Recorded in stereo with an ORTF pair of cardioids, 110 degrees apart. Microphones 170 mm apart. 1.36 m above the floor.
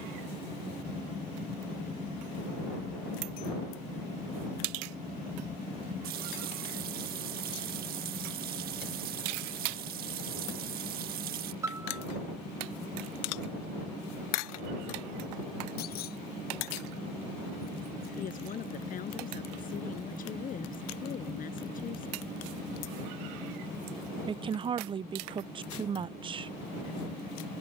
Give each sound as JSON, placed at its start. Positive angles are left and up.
{"t": 6.0, "sound": "a running tap", "azimuth_deg": -65}
{"t": 11.6, "sound": "a piano", "azimuth_deg": -15}
{"t": 15.8, "sound": "a clunk", "azimuth_deg": 65}
{"t": 18.2, "sound": "a woman speaking", "azimuth_deg": 55}
{"t": 24.3, "sound": "a woman speaking", "azimuth_deg": -30}